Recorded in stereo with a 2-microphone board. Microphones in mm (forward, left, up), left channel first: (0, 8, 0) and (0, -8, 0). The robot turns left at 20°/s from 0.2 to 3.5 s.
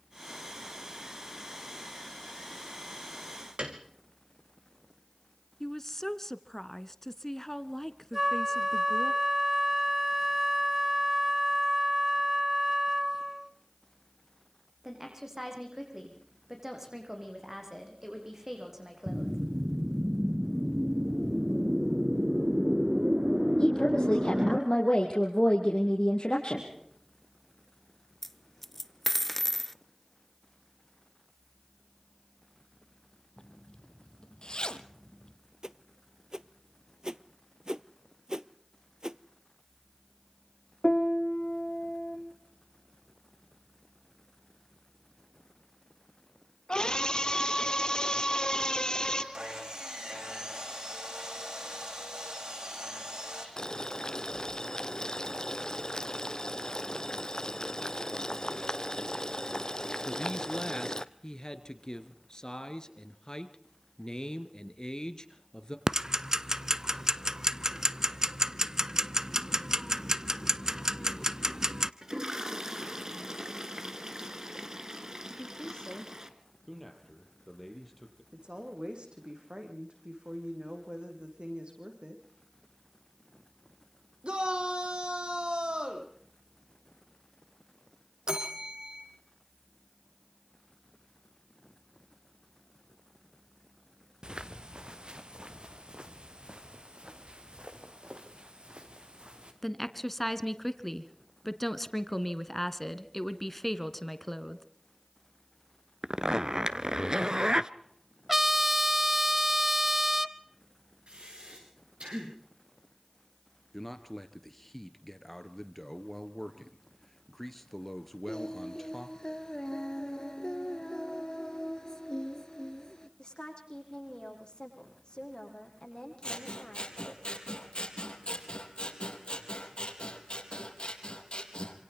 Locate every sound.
3.6 s a piano: 75° right (ahead or behind), 3 m
5.6 s a woman speaking: 25° left (ahead or behind), 1.3 m
8.1 s a flute: 10° right (ahead or behind), 1.1 m
14.8 s a woman speaking: 20° right (ahead or behind), 8 m
19.1 s a whoosh: 45° right (ahead or behind), 1.8 m
23.6 s a woman speaking: 55° left (ahead or behind), 4 m
28.2 s a dropped coin: 10° left (ahead or behind), 0.8 m
33.4 s a zipper: 55° left (ahead or behind), 1.4 m
35.6 s a whoosh: 45° right (ahead or behind), 0.6 m
40.8 s a piano: 40° left (ahead or behind), 3.5 m
46.7 s a scream: 50° left (ahead or behind), 3 m
49.3 s sawing: 45° right (ahead or behind), 8 m
53.6 s boiling: 45° left (ahead or behind), 0.8 m
60.0 s a man speaking: 45° left (ahead or behind), 2.5 m
65.9 s ticking: 30° right (ahead or behind), 0.7 m
72.0 s a toilet flushing: 35° right (ahead or behind), 2.5 m
75.3 s a woman speaking: 55° left (ahead or behind), 3 m
76.7 s a man speaking: 5° left (ahead or behind), 5 m
78.3 s a woman speaking: 70° right (ahead or behind), 7 m
84.2 s a shout: 75° right (ahead or behind), 6.5 m
88.3 s a bell: 55° right (ahead or behind), 5.5 m
94.2 s footsteps: 60° right (ahead or behind), 2.5 m; by 99.5 s 85° right, 5 m
99.6 s a woman speaking: 15° left (ahead or behind), 1.7 m
106.0 s a zipper: 40° right (ahead or behind), 0.8 m
108.3 s a trumpet: 10° right (ahead or behind), 0.9 m
111.1 s breathing: 85° right, 8.5 m
113.7 s a man speaking: 15° left (ahead or behind), 2 m
118.3 s singing: 40° left (ahead or behind), 2 m
123.2 s a woman speaking: 55° left (ahead or behind), 8.5 m
126.2 s scissors: 75° left (ahead or behind), 4 m